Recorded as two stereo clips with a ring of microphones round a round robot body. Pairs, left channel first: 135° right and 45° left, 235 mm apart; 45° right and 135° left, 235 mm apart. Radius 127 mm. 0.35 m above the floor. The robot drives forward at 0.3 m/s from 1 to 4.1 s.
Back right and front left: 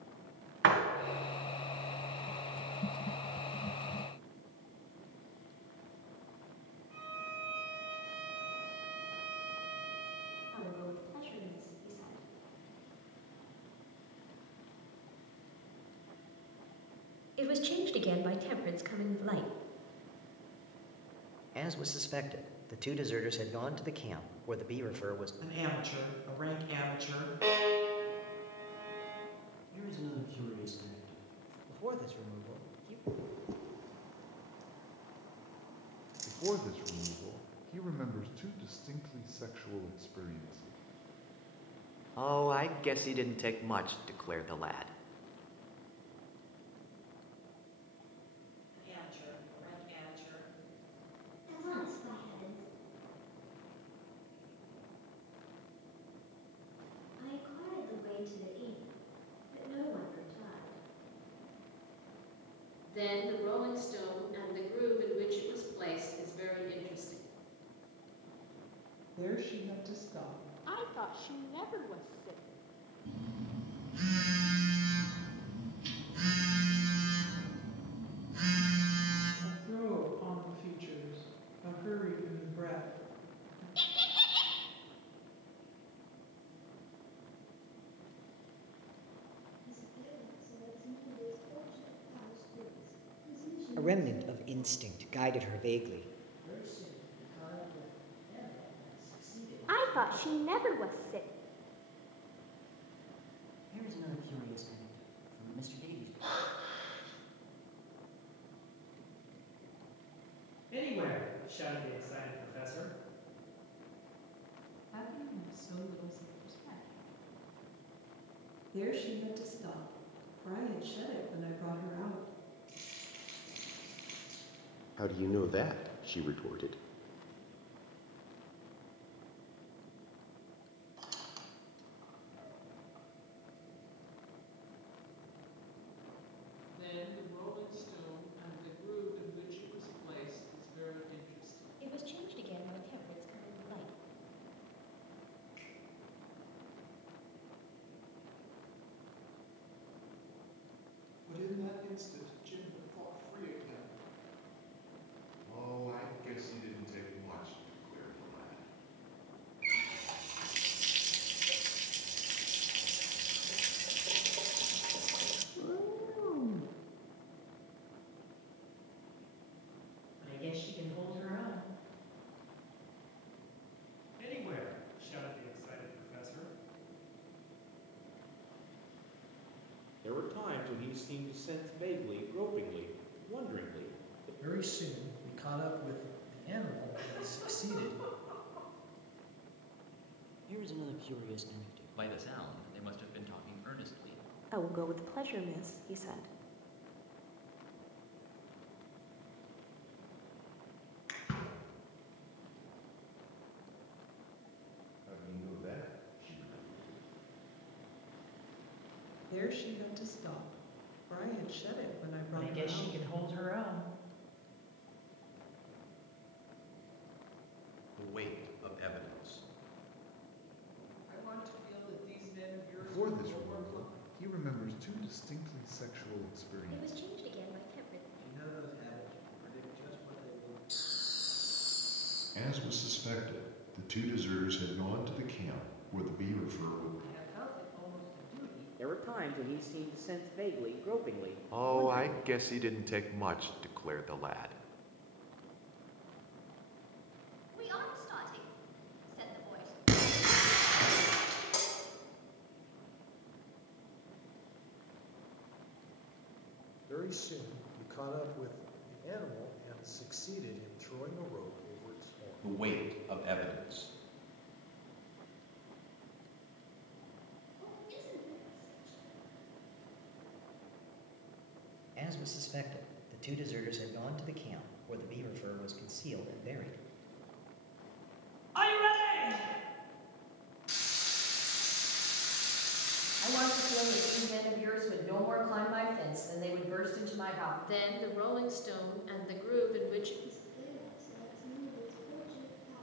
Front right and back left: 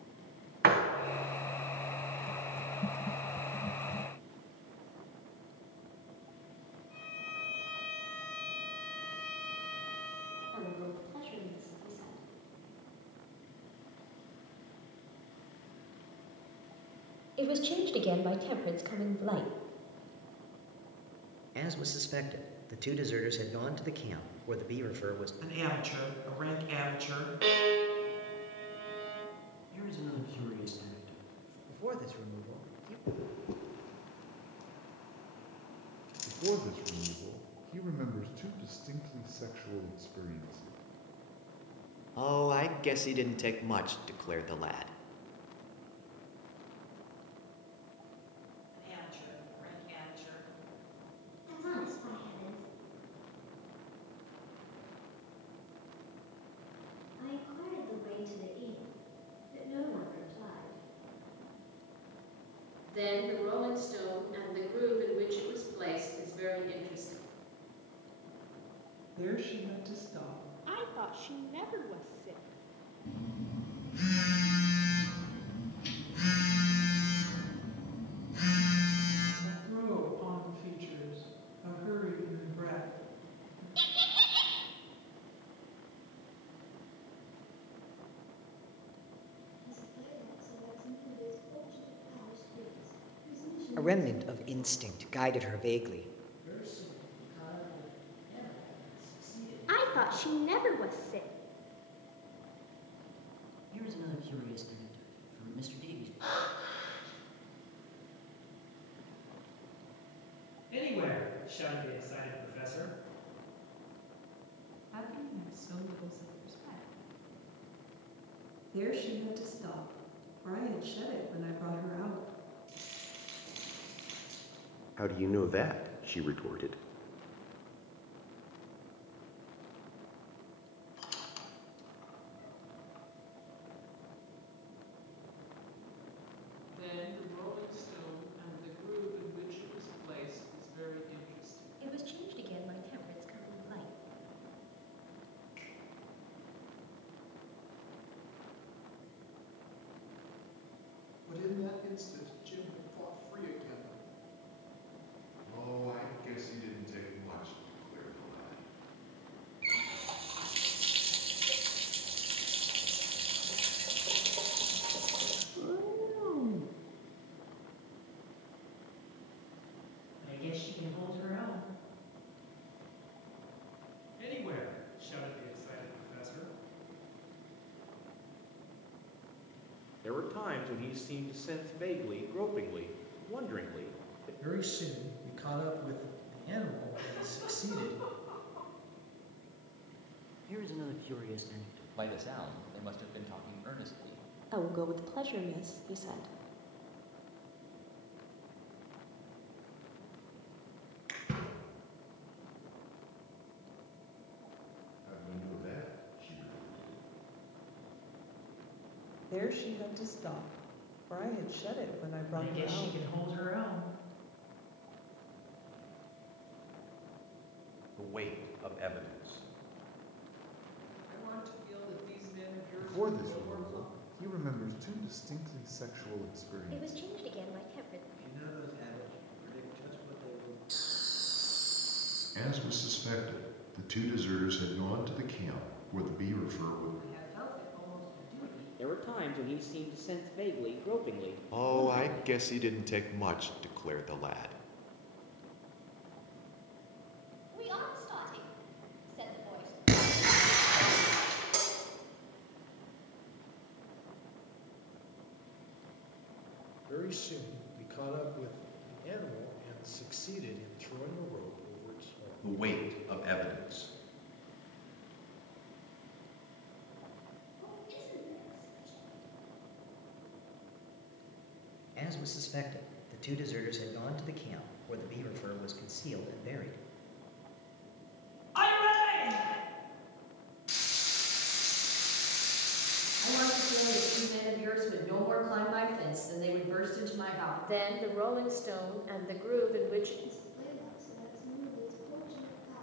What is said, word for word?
Hallo Gurtra, schön, dass Sie hier sind. It was changed again by Temperance come in flight. As was suspected, the two deserters had gone to the camp where the beaver fur was an amateur, a rank amateur. Here is another curious anecdote. Before this removal, he... Before this removal, he remembers two distinctly sexual experiences. Oh, I guess he didn't take much, declared the lad. An amateur, a rank amateur. That's honest, by heavens. I inquired the way to the inn, but no one replied. Then the rolling stone and the groove in which it was placed is very interesting. There she had to stop. I thought she never was sick. A throw upon the features, a hurry in the breath. A remnant of instinct guided her vaguely. I thought she never was sick. Here's another curious anecdote from Mister Davies. Anywhere, shouted the excited professor. How can you have so little self-respect? There she had to stop, for I had shut it when I brought her out. How do you know that? She retorted. Then the rolling stone and the groove in which it was placed is very interesting. It was changed again by Temperance come in flight. But in that instant, Jim had fought free again. Oh, I guess he didn't take much, declared the lad. I guess she can hold her own. Anywhere, shouted the excited professor. There were times when he seemed to sense vaguely, gropingly, wonderingly. But very soon, we caught up with the animal and succeeded. Here is another curious anecdote. By the sound, they must have been talking earnestly. I will go with pleasure, miss, he said. How do you know that? She retorted. There she had to stop, for I had shut it when I brought her out. I guess she can hold her own. The weight of evidence. I want to feel that these men of yours Before this removal, he remembers two distinctly sexual experiences. It was changed again by Temperance. You know those habits predict just what they will. As was suspected, the two deserters had gone to the camp where the beaver fur would have felt it almost a duty. There were times when he seemed to sense vaguely, gropingly. Oh, I guess he didn't take much, declared the lad. We are starting, said the voice. Very soon, we caught up with the animal and succeeded in throwing a rope over its horn. The weight of evidence. As was suspected, the two deserters had gone to the camp where the beaver fur was concealed and buried. Are you ready? I want to feel that two men of yours would no more climb my fence than they would burst into my house. Then the rolling stone and the groove in which it was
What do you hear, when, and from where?
0.6 s a door slam: 85° left, 2 m
6.9 s a violin: 35° right, 6.5 m
10.5 s a woman speaking: 160° right, 3.5 m
17.4 s a woman speaking: 65° left, 1.9 m
21.6 s a man speaking: 130° left, 1.2 m
25.4 s a man speaking: 115° left, 3.5 m
27.4 s a violin: 120° left, 1.3 m
29.7 s a man speaking: 30° right, 4 m
31.7 s a man speaking: 100° left, 1.6 m
33.1 s a dropped coin: 30° right, 1.2 m
36.3 s a man speaking: 130° left, 1.1 m
42.2 s a man speaking: 55° right, 1.0 m
48.7 s a man speaking: 60° right, 8 m
51.5 s a woman speaking: 80° right, 6.5 m
57.2 s a woman speaking: 95° right, 5.5 m
62.9 s a woman speaking: 170° left, 4.5 m
69.2 s a woman speaking: 120° left, 2.0 m
70.7 s a woman speaking: 170° left, 1.3 m
73.0 s a phone buzzing: 5° left, 2.0 m
79.4 s a woman speaking: 135° left, 5.5 m
83.8 s laughter: straight behind, 1.1 m
89.7 s a woman speaking: 85° right, 7.5 m
93.8 s a man speaking: 45° left, 0.9 m
96.4 s a man speaking: 55° right, 6 m
99.7 s a woman speaking: 35° right, 1.3 m
103.7 s a man speaking: 125° left, 2.5 m
106.2 s breathing: 25° right, 4 m
110.7 s a man speaking: 55° right, 7.5 m
114.9 s a woman speaking: 150° left, 3.5 m
118.7 s a woman speaking: 110° left, 4.5 m
122.7 s keys jangling: 105° left, 6 m
125.0 s a man speaking: 110° right, 0.8 m
131.0 s a squeak: 30° right, 1.4 m
136.7 s a woman speaking: 155° left, 4 m
141.8 s a woman speaking: 160° left, 2.5 m
145.6 s a finger snap: 60° right, 7 m
151.3 s a woman speaking: 15° right, 3 m
155.4 s a man speaking: 80° right, 7 m
159.6 s a running tap: 80° left, 0.8 m
165.6 s a cat meowing: 175° left, 0.9 m
170.2 s a woman speaking: 45° right, 6.5 m
174.2 s a man speaking: 80° right, 4 m
180.0 s a man speaking: 35° left, 1.6 m
184.4 s a man speaking: 95° left, 2.5 m
186.9 s a giggle: 45° right, 8 m
190.5 s a man speaking: 65° left, 1.3 m
192.0 s a man speaking: 150° right, 1.8 m
194.5 s a woman speaking: 105° left, 1.2 m
201.1 s a splash: 165° right, 2.5 m
205.1 s a man speaking: 30° right, 2.5 m
209.3 s a woman speaking: 120° right, 2.0 m
212.3 s a woman speaking: 45° right, 2 m
218.0 s a man speaking: 145° right, 1.9 m
221.1 s a woman speaking: 175° left, 3 m
222.8 s a man speaking: 155° right, 1.2 m
226.7 s a woman speaking: 50° left, 1.8 m
228.1 s a man speaking: 175° right, 3.5 m
230.7 s laughter: 165° left, 2.5 m
232.3 s a man speaking: 105° left, 2.5 m
237.0 s a man speaking: 50° right, 5 m
238.8 s a man speaking: 20° right, 1.1 m
241.5 s a man speaking: 30° right, 1.0 m
247.5 s a woman speaking: 70° left, 2.5 m
249.9 s breaking glass: 85° left, 3.5 m
251.5 s breaking glass: straight behind, 3.5 m
256.9 s a man speaking: 65° right, 1.6 m
262.4 s a man speaking: 20° right, 2.5 m
267.6 s a woman speaking: 75° right, 7 m
272.0 s a man speaking: 5° right, 1.9 m
278.6 s a shout: 40° right, 5 m
280.7 s frying: 90° right, 5 m
283.2 s a woman speaking: 125° left, 3.5 m
287.6 s a woman speaking: 145° right, 2 m
290.2 s a woman speaking: 75° right, 7.5 m